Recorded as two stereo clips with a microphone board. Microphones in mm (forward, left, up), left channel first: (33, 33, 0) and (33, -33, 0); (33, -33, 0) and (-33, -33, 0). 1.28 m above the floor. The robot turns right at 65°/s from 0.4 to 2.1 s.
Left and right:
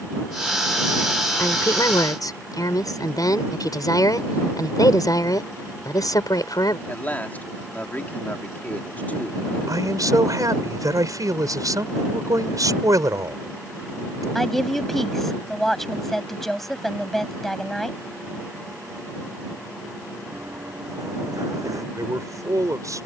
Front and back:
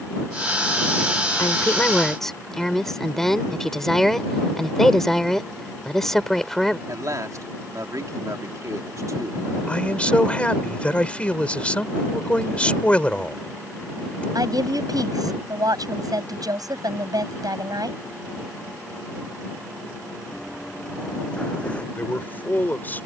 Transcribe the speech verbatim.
I repeat my words, Aramis, and then, if you desire it, and if they desire it, let us separate forever. At last, Maverick and Maverickage too. I am so happy that I feel as if something were going to spoil it all. I give you peace, the watchman said to Joseph and the Beth Dagonite. They were full of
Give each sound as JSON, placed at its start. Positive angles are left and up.
{"t": 1.4, "sound": "a woman speaking", "azimuth_deg": 40}
{"t": 6.9, "sound": "a man speaking", "azimuth_deg": 155}
{"t": 9.7, "sound": "a man speaking", "azimuth_deg": -70}
{"t": 14.3, "sound": "a woman speaking", "azimuth_deg": 175}
{"t": 20.3, "sound": "running footsteps", "azimuth_deg": -75}
{"t": 21.9, "sound": "a man speaking", "azimuth_deg": -60}